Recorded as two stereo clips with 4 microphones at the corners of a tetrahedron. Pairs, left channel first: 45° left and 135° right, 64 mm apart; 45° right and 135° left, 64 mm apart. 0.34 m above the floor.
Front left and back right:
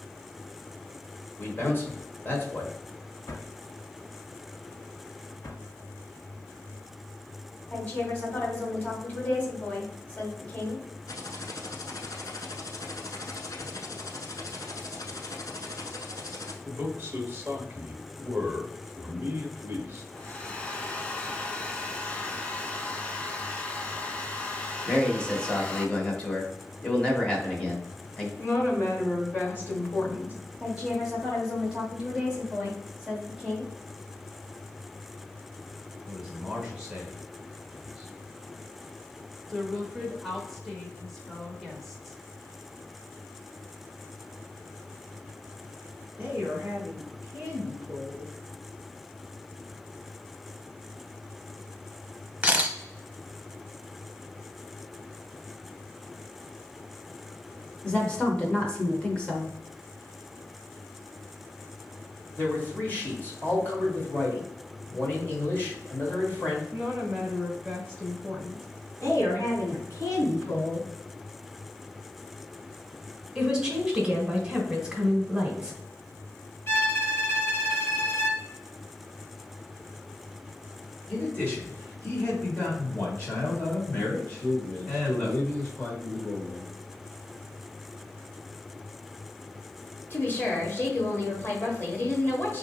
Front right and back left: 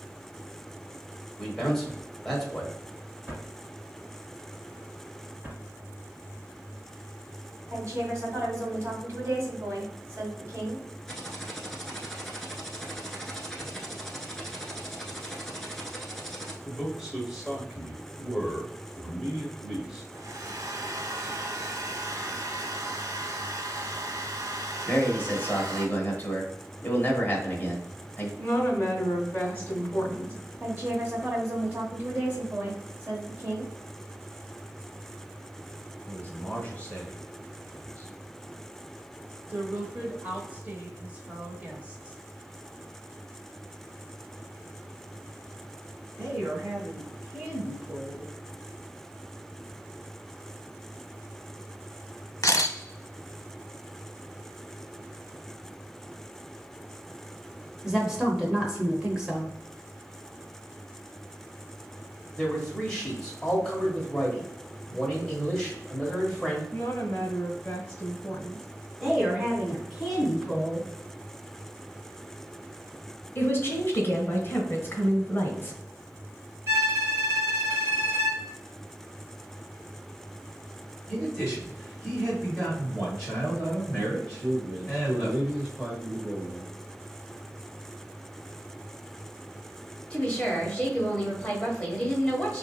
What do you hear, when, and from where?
1.4 s a man speaking: 30° left, 1.2 m
3.3 s a drawer: 65° left, 1.6 m
7.7 s a woman speaking: 100° left, 1.7 m
11.1 s typing on a keyboard: 40° left, 0.9 m
16.6 s a man speaking: 150° right, 1.0 m
20.1 s a hair dryer: 115° left, 0.5 m
24.9 s a man speaking: 15° right, 1.0 m
28.4 s a woman speaking: 15° left, 1.4 m
30.6 s a woman speaking: 145° left, 1.0 m
36.1 s a man speaking: 60° right, 1.3 m
39.5 s a woman speaking: 135° left, 0.9 m
46.2 s a woman speaking: straight behind, 0.9 m
52.4 s a camera shutter: 65° right, 0.6 m
57.8 s a woman speaking: 70° left, 1.0 m
62.4 s a man speaking: 25° left, 1.4 m
66.7 s a woman speaking: 70° right, 1.0 m
69.0 s a woman speaking: 40° left, 2 m
73.3 s a woman speaking: 60° right, 1.2 m
76.7 s a violin: 90° left, 1.7 m
81.1 s a man speaking: 20° left, 1.5 m
84.4 s a man speaking: 90° left, 1.1 m
90.1 s a woman speaking: 20° left, 1.3 m